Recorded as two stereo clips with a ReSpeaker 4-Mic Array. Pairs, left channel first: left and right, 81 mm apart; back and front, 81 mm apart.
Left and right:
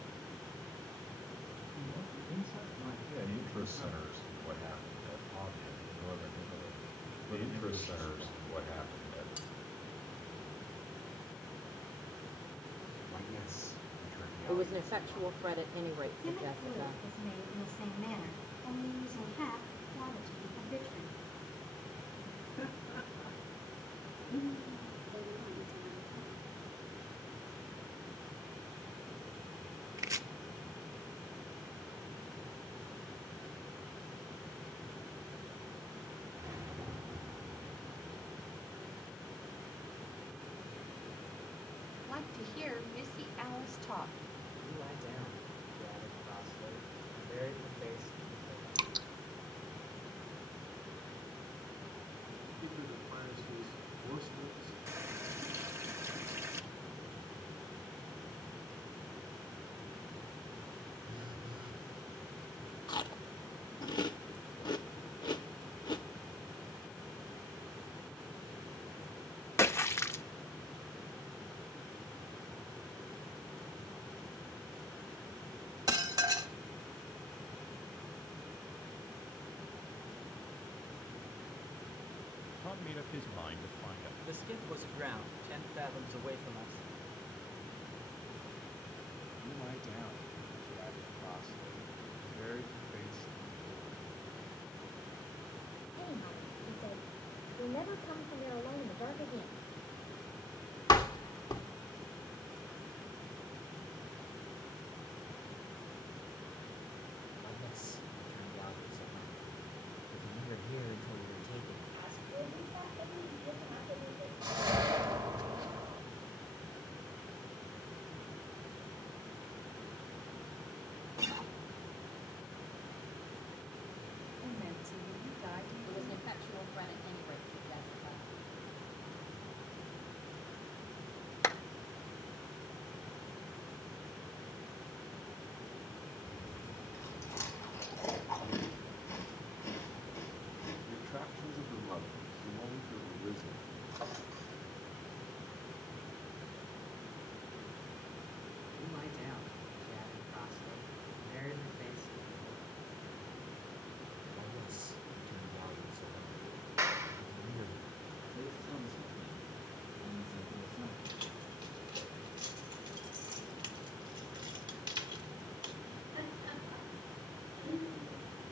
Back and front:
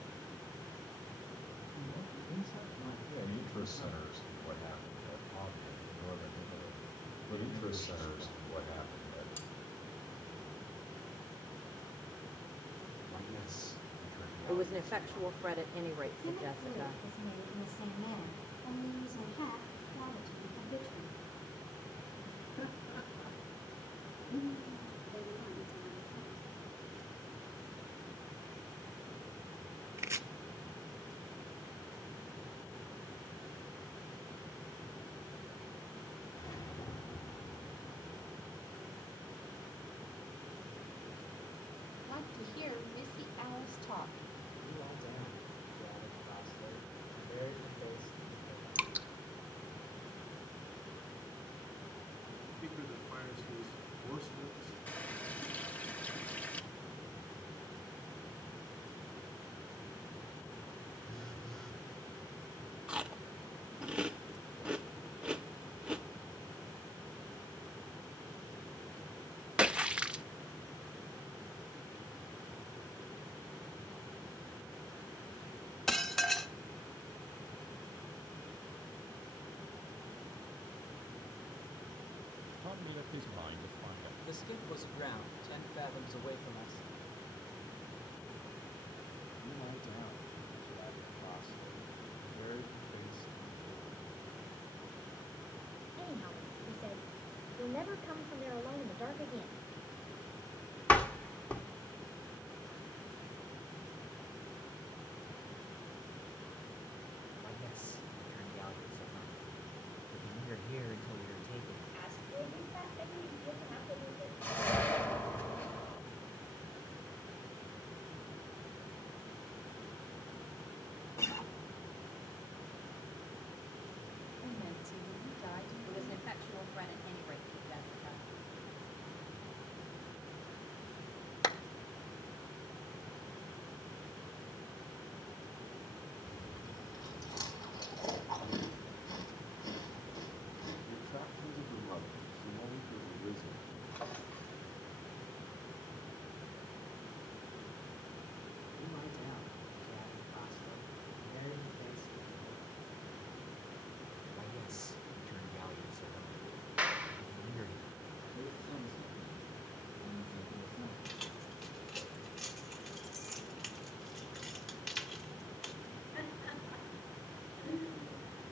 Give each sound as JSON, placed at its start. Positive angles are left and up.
{"t": 1.6, "sound": "a man speaking", "azimuth_deg": -160, "distance_m": 8.0}
{"t": 3.2, "sound": "a man speaking", "azimuth_deg": -145, "distance_m": 1.7}
{"t": 7.3, "sound": "a man speaking", "azimuth_deg": 160, "distance_m": 2.5}
{"t": 9.4, "sound": "cutlery clinking", "azimuth_deg": -145, "distance_m": 1.0}
{"t": 13.1, "sound": "a man speaking", "azimuth_deg": 145, "distance_m": 2.5}
{"t": 14.5, "sound": "a woman speaking", "azimuth_deg": -65, "distance_m": 0.7}
{"t": 16.2, "sound": "a woman speaking", "azimuth_deg": 165, "distance_m": 3.5}
{"t": 22.2, "sound": "laughter", "azimuth_deg": 140, "distance_m": 7.5}
{"t": 25.0, "sound": "a woman speaking", "azimuth_deg": -120, "distance_m": 4.0}
{"t": 30.0, "sound": "chopping", "azimuth_deg": -50, "distance_m": 0.6}
{"t": 36.4, "sound": "a whoosh", "azimuth_deg": -135, "distance_m": 0.8}
{"t": 42.1, "sound": "a woman speaking", "azimuth_deg": 175, "distance_m": 3.0}
{"t": 44.6, "sound": "a man speaking", "azimuth_deg": -165, "distance_m": 7.0}
{"t": 48.8, "sound": "dripping", "azimuth_deg": -70, "distance_m": 0.6}
{"t": 52.6, "sound": "a man speaking", "azimuth_deg": -85, "distance_m": 4.0}
{"t": 54.9, "sound": "a running tap", "azimuth_deg": -120, "distance_m": 0.9}
{"t": 61.0, "sound": "a phone buzzing", "azimuth_deg": -100, "distance_m": 1.0}
{"t": 62.9, "sound": "chewing", "azimuth_deg": 75, "distance_m": 0.7}
{"t": 69.6, "sound": "a splash", "azimuth_deg": 70, "distance_m": 0.6}
{"t": 75.9, "sound": "dishes clattering", "azimuth_deg": -95, "distance_m": 1.2}
{"t": 82.6, "sound": "a man speaking", "azimuth_deg": 20, "distance_m": 0.5}
{"t": 84.2, "sound": "a man speaking", "azimuth_deg": -155, "distance_m": 1.5}
{"t": 89.4, "sound": "a man speaking", "azimuth_deg": 175, "distance_m": 2.0}
{"t": 96.0, "sound": "a woman speaking", "azimuth_deg": 90, "distance_m": 1.4}
{"t": 100.9, "sound": "a door slam", "azimuth_deg": 110, "distance_m": 1.8}
{"t": 107.4, "sound": "a man speaking", "azimuth_deg": 110, "distance_m": 1.9}
{"t": 111.9, "sound": "a woman speaking", "azimuth_deg": -100, "distance_m": 8.0}
{"t": 114.4, "sound": "a whoosh", "azimuth_deg": -115, "distance_m": 1.9}
{"t": 121.2, "sound": "a guitar", "azimuth_deg": -130, "distance_m": 0.8}
{"t": 124.4, "sound": "a woman speaking", "azimuth_deg": -135, "distance_m": 3.0}
{"t": 125.8, "sound": "a woman speaking", "azimuth_deg": 115, "distance_m": 2.5}
{"t": 131.4, "sound": "a clap", "azimuth_deg": 145, "distance_m": 1.1}
{"t": 136.3, "sound": "chewing", "azimuth_deg": 145, "distance_m": 6.0}
{"t": 140.9, "sound": "a man speaking", "azimuth_deg": -170, "distance_m": 3.0}
{"t": 143.9, "sound": "a drawer", "azimuth_deg": -115, "distance_m": 1.5}
{"t": 148.8, "sound": "a man speaking", "azimuth_deg": -165, "distance_m": 4.0}
{"t": 154.3, "sound": "a man speaking", "azimuth_deg": -100, "distance_m": 1.4}
{"t": 156.8, "sound": "a clap", "azimuth_deg": -70, "distance_m": 0.8}
{"t": 158.3, "sound": "a man speaking", "azimuth_deg": -170, "distance_m": 6.5}
{"t": 161.1, "sound": "keys jangling", "azimuth_deg": -95, "distance_m": 1.5}
{"t": 165.9, "sound": "laughter", "azimuth_deg": -110, "distance_m": 8.5}